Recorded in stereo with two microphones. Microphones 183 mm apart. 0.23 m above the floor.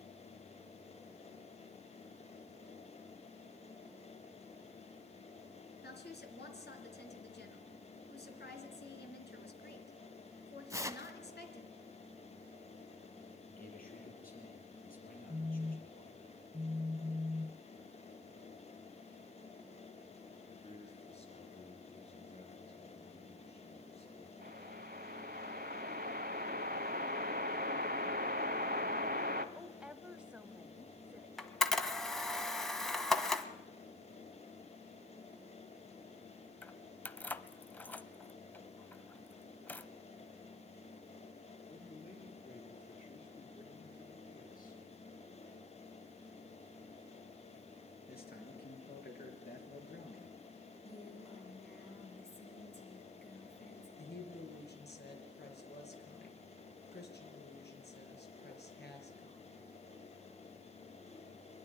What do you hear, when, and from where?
5.8 s a woman speaking: 65° left (ahead or behind), 3.5 m
10.7 s tearing paper: 15° right (ahead or behind), 0.7 m
13.4 s a man speaking: 50° left (ahead or behind), 6 m
15.3 s a phone buzzing: 15° right (ahead or behind), 0.8 m
20.5 s a man speaking: 35° left (ahead or behind), 4 m
24.4 s a whoosh: 55° right (ahead or behind), 1.1 m
29.6 s a woman speaking: 5° right (ahead or behind), 1.0 m
31.4 s a camera shutter: centre (ahead or behind), 1.3 m
36.6 s keys jangling: 10° left (ahead or behind), 0.7 m
41.6 s a man speaking: 50° left (ahead or behind), 4 m
48.1 s a man speaking: 55° left (ahead or behind), 3 m
50.8 s a woman speaking: 60° left (ahead or behind), 5.5 m
54.0 s a woman speaking: 65° left (ahead or behind), 4.5 m